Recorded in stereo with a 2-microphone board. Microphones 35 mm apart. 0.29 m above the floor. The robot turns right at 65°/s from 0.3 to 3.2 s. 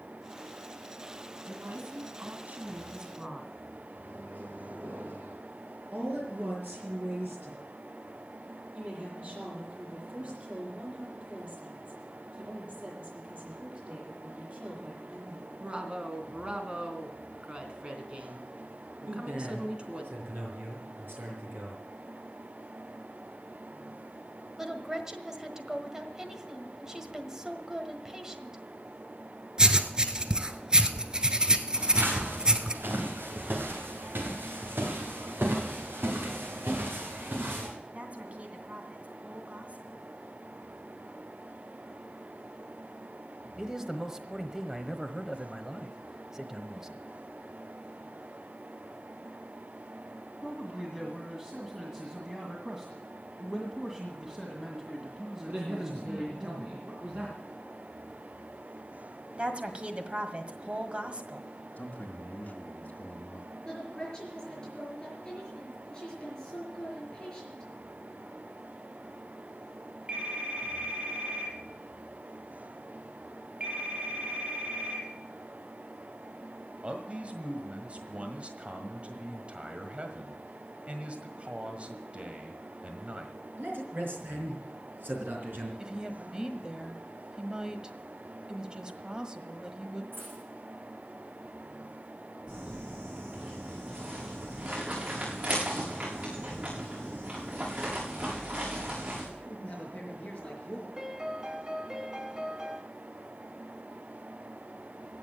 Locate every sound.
1.4 s a woman speaking: 130° right, 3.5 m; by 3.5 s 15° right, 3.5 m
3.9 s a microwave: 65° right (ahead or behind), 3 m
5.9 s a woman speaking: 60° right (ahead or behind), 7.5 m
8.7 s a woman speaking: 45° right (ahead or behind), 8 m
15.6 s a woman speaking: 30° right (ahead or behind), 2.5 m
19.1 s a man speaking: 70° right (ahead or behind), 5.5 m
24.6 s a woman speaking: 20° right (ahead or behind), 1.5 m
29.6 s writing: 25° right (ahead or behind), 0.9 m
31.7 s footsteps: 65° right (ahead or behind), 4 m; by 37.7 s 80° right, 5.5 m
37.9 s a woman speaking: 45° right (ahead or behind), 2.5 m
43.6 s a man speaking: 15° right (ahead or behind), 1.1 m
50.4 s a man speaking: 20° right (ahead or behind), 1.9 m
55.5 s a man speaking: 50° right (ahead or behind), 3.5 m
59.4 s a woman speaking: 35° right (ahead or behind), 1.6 m
61.8 s a man speaking: 45° left (ahead or behind), 3 m
63.6 s a woman speaking: 20° left (ahead or behind), 5 m
70.1 s a phone ringing: 40° right (ahead or behind), 5 m
76.8 s a man speaking: 40° right (ahead or behind), 1.6 m
83.6 s a man speaking: 70° right (ahead or behind), 4.5 m
85.8 s a woman speaking: 25° right (ahead or behind), 1.3 m
90.1 s a dropped coin: 70° right (ahead or behind), 10 m
92.5 s crumpling: 45° right (ahead or behind), 8 m
99.3 s a man speaking: 30° left (ahead or behind), 5.5 m
101.0 s a piano: 20° right (ahead or behind), 1.2 m